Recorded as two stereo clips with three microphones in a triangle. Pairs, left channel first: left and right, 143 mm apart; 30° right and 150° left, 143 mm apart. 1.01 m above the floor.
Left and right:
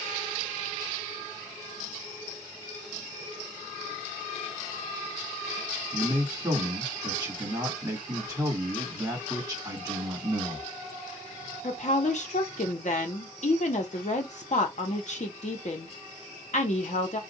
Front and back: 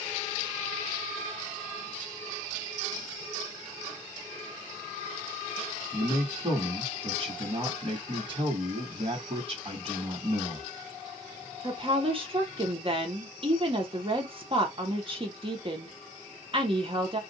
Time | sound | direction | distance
5.9 | a man speaking | 155° right | 1.4 m
11.6 | a woman speaking | 105° left | 1.0 m